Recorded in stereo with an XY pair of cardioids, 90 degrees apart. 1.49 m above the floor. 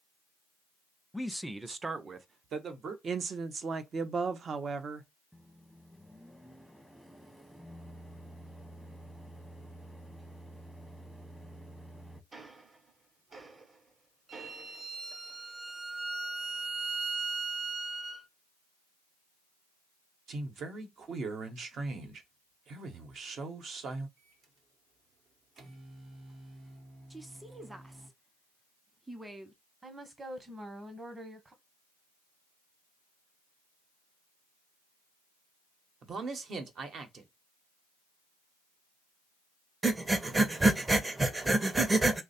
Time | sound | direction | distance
1.1 | a man speaking | 10° left | 0.6 m
3.0 | a woman speaking | 50° right | 0.7 m
5.3 | a microwave | 5° right | 0.7 m
12.3 | ticking | 35° right | 1.0 m
14.3 | a violin | 40° right | 1.1 m
20.3 | a man speaking | 65° right | 1.1 m
24.2 | a microwave | 60° right | 1.0 m
27.1 | a woman speaking | 15° right | 0.9 m
29.8 | a woman speaking | 35° right | 1.2 m
36.0 | a man speaking | 60° right | 1.1 m
39.8 | breathing | 25° right | 0.7 m